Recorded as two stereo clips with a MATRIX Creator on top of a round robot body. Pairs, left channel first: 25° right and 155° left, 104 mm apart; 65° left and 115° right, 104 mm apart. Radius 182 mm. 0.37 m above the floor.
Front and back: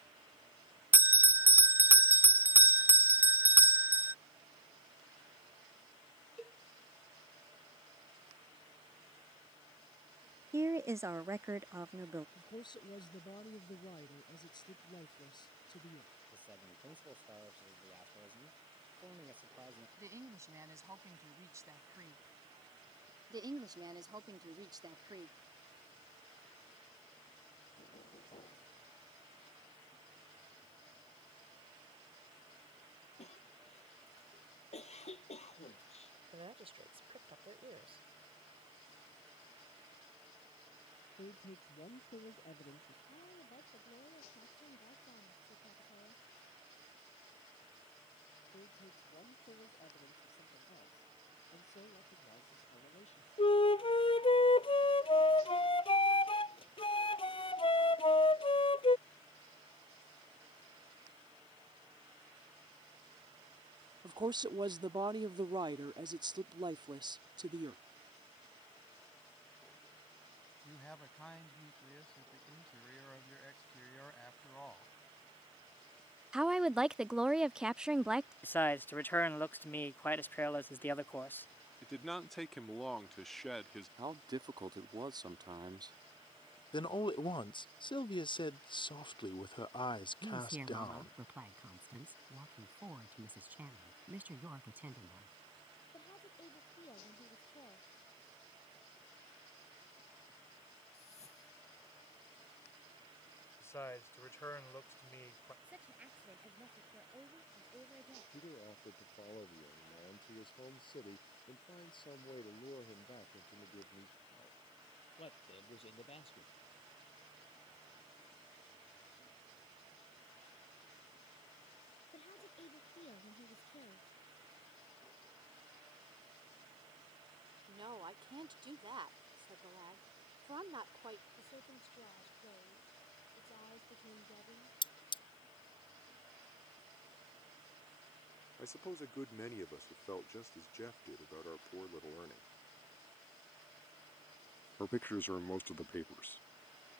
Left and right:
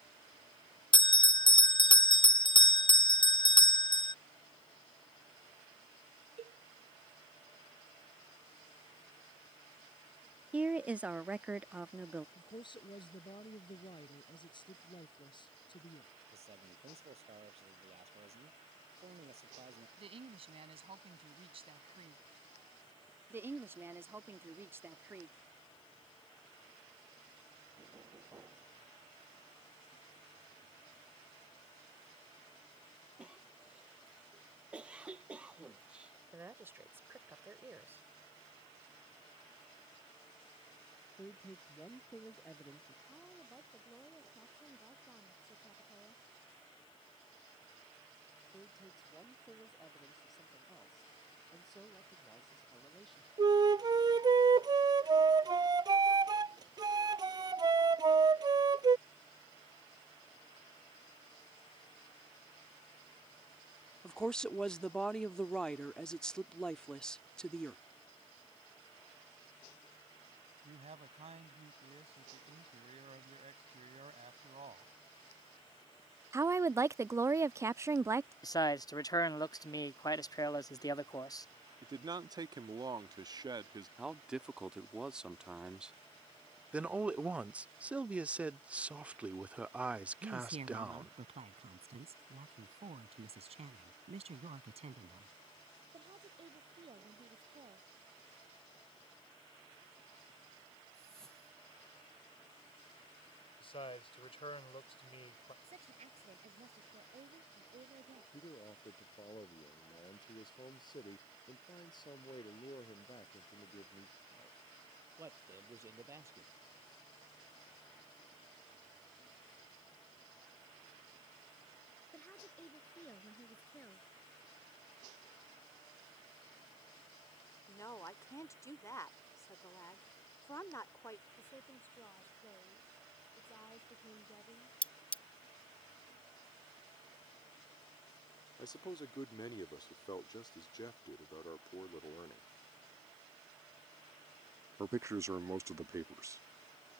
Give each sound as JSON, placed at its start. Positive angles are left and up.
{"t": 0.9, "sound": "a bell", "azimuth_deg": 90}
{"t": 6.4, "sound": "a cowbell", "azimuth_deg": -120}
{"t": 10.5, "sound": "a woman speaking", "azimuth_deg": -175}
{"t": 12.3, "sound": "a woman speaking", "azimuth_deg": 25}
{"t": 16.3, "sound": "a man speaking", "azimuth_deg": -125}
{"t": 20.0, "sound": "a woman speaking", "azimuth_deg": -140}
{"t": 23.3, "sound": "a woman speaking", "azimuth_deg": -170}
{"t": 27.8, "sound": "knocking", "azimuth_deg": -50}
{"t": 33.2, "sound": "a cough", "azimuth_deg": -35}
{"t": 36.3, "sound": "a woman speaking", "azimuth_deg": 180}
{"t": 41.2, "sound": "a man speaking", "azimuth_deg": -10}
{"t": 43.1, "sound": "a woman speaking", "azimuth_deg": -20}
{"t": 48.5, "sound": "a man speaking", "azimuth_deg": -20}
{"t": 53.4, "sound": "a flute", "azimuth_deg": -60}
{"t": 64.0, "sound": "a woman speaking", "azimuth_deg": 145}
{"t": 70.6, "sound": "a man speaking", "azimuth_deg": -105}
{"t": 76.3, "sound": "a woman speaking", "azimuth_deg": -130}
{"t": 78.4, "sound": "a man speaking", "azimuth_deg": 40}
{"t": 81.8, "sound": "a man speaking", "azimuth_deg": -110}
{"t": 84.0, "sound": "a man speaking", "azimuth_deg": 170}
{"t": 86.7, "sound": "a man speaking", "azimuth_deg": -40}
{"t": 90.2, "sound": "a woman speaking", "azimuth_deg": -130}
{"t": 95.9, "sound": "a woman speaking", "azimuth_deg": -75}
{"t": 100.9, "sound": "a whoosh", "azimuth_deg": -20}
{"t": 103.6, "sound": "a man speaking", "azimuth_deg": 40}
{"t": 105.6, "sound": "a woman speaking", "azimuth_deg": -125}
{"t": 108.3, "sound": "a man speaking", "azimuth_deg": 20}
{"t": 115.2, "sound": "a man speaking", "azimuth_deg": -50}
{"t": 122.1, "sound": "a woman speaking", "azimuth_deg": -5}
{"t": 127.7, "sound": "a woman speaking", "azimuth_deg": 125}
{"t": 131.4, "sound": "a woman speaking", "azimuth_deg": -5}
{"t": 134.8, "sound": "cutlery clinking", "azimuth_deg": -5}
{"t": 138.6, "sound": "a man speaking", "azimuth_deg": 35}
{"t": 144.8, "sound": "a man speaking", "azimuth_deg": -80}